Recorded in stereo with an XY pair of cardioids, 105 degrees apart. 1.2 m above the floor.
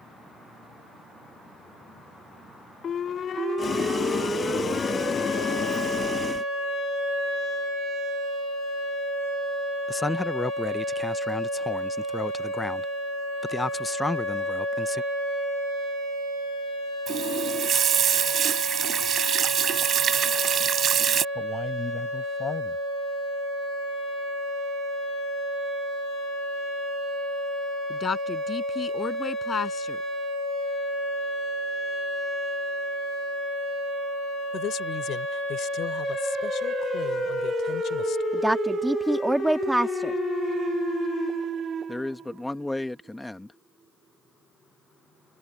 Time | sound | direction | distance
3.6 | boiling | 35° left | ?
9.9 | a man speaking | 15° left | ?
17.1 | a running tap | 55° right | ?
21.4 | a man speaking | 30° left | ?
27.9 | a woman speaking | 35° left | ?
34.5 | a woman speaking | 65° left | ?
38.3 | a woman speaking | 5° right | ?
41.9 | a man speaking | 10° left | ?